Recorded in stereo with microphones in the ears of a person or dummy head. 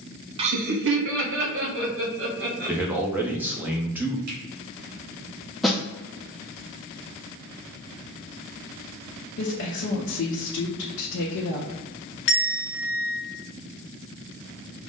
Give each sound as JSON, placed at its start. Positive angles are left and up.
{"t": 0.4, "sound": "laughter", "side_deg": -25, "distance_m": 0.6}
{"t": 2.7, "sound": "a man speaking", "side_deg": -10, "distance_m": 0.7}
{"t": 4.3, "sound": "a finger snap", "side_deg": -55, "distance_m": 1.8}
{"t": 5.6, "sound": "a snare drum", "side_deg": 5, "distance_m": 0.5}
{"t": 9.4, "sound": "a woman speaking", "side_deg": 55, "distance_m": 0.7}
{"t": 12.3, "sound": "a bell", "side_deg": 45, "distance_m": 0.9}